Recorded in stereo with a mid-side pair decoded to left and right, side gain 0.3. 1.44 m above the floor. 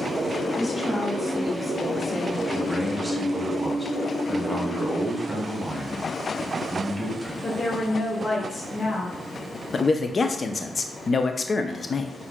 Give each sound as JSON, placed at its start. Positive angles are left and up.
{"t": 0.6, "sound": "a woman speaking", "azimuth_deg": 35, "distance_m": 1.8}
{"t": 2.5, "sound": "a man speaking", "azimuth_deg": -10, "distance_m": 1.9}
{"t": 7.4, "sound": "a woman speaking", "azimuth_deg": 50, "distance_m": 1.3}
{"t": 9.7, "sound": "a man speaking", "azimuth_deg": 45, "distance_m": 0.5}